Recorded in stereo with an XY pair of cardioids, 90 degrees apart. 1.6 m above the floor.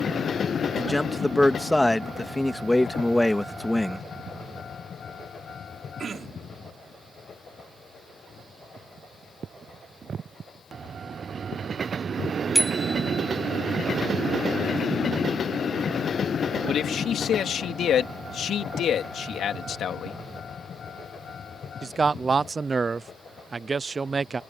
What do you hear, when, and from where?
0.8 s a man speaking: 10° left
6.0 s throat clearing: 55° right
12.6 s a bicycle bell: 5° right
16.7 s a man speaking: 65° left
21.8 s a man speaking: 35° right